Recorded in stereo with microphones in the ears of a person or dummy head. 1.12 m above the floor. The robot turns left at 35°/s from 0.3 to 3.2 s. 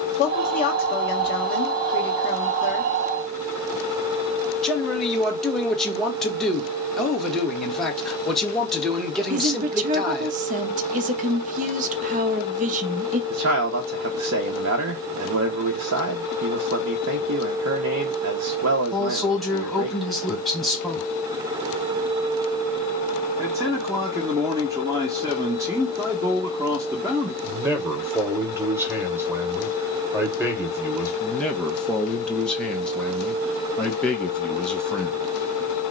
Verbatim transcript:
Welcome to the Oxbow, young gentleman, greeted Colonel McClure. Generally, you are doing what you want to do. Overdoing, in fact, what you want to do and getting His simply tired. His imperturbable scent is a confused power of vision. It... The child ought to have the say in the matter, and whatever we decide, you must let me thank you in her name as well as Paul Soldier opened his lips and spoke. At ten o'clock in the morning, July seventeenth, I bowled across the boundary. Never fall into his hands, Lanley. I beg of you as... Never fall into his hands, Lanley. I beg of you as a friend.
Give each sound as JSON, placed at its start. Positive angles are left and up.
{"t": 0.2, "sound": "a woman speaking", "azimuth_deg": 135, "distance_m": 1.2}
{"t": 4.6, "sound": "a man speaking", "side_deg": 5, "distance_m": 0.9}
{"t": 9.3, "sound": "a woman speaking", "side_deg": -35, "distance_m": 0.5}
{"t": 13.3, "sound": "a man speaking", "side_deg": -75, "distance_m": 0.5}
{"t": 18.9, "sound": "a man speaking", "side_deg": 0, "distance_m": 1.0}
{"t": 23.4, "sound": "a man speaking", "side_deg": -10, "distance_m": 0.7}
{"t": 27.4, "sound": "a man speaking", "side_deg": -10, "distance_m": 0.7}
{"t": 31.2, "sound": "a man speaking", "side_deg": 10, "distance_m": 0.6}